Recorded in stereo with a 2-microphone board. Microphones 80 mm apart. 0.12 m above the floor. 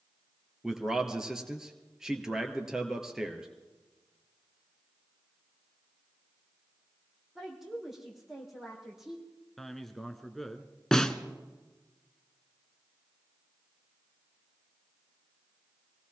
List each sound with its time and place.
0.6 s a man speaking: 5° right (ahead or behind), 1.7 m
7.3 s a woman speaking: 5° right (ahead or behind), 4 m
9.6 s a man speaking: 5° left (ahead or behind), 1.1 m
10.9 s a snare drum: 10° left (ahead or behind), 1.0 m